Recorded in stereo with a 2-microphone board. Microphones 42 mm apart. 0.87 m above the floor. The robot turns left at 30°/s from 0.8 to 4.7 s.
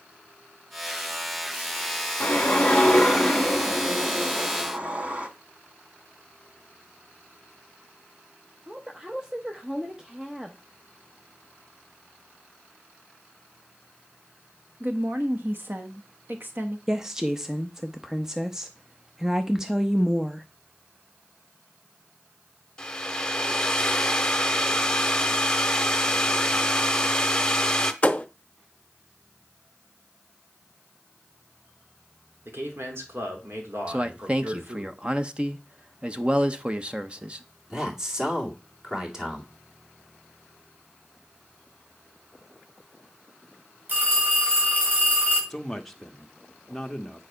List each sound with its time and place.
2.2 s a whoosh: 45° left, 1.4 m; by 5.3 s 30° right, 1.4 m
8.7 s a woman speaking: 20° right (ahead or behind), 0.9 m
14.8 s a woman speaking: 50° right (ahead or behind), 1.0 m
16.9 s a woman speaking: 15° right (ahead or behind), 0.6 m
22.8 s a hair dryer: 15° left (ahead or behind), 0.8 m
28.0 s a thud: 30° left (ahead or behind), 0.6 m
32.5 s a man speaking: 65° right (ahead or behind), 2.5 m
33.9 s a man speaking: 25° right (ahead or behind), 0.8 m
37.7 s a man speaking: 15° right (ahead or behind), 2 m
43.9 s a phone ringing: 40° right (ahead or behind), 4 m
45.5 s a man speaking: 5° left (ahead or behind), 1.2 m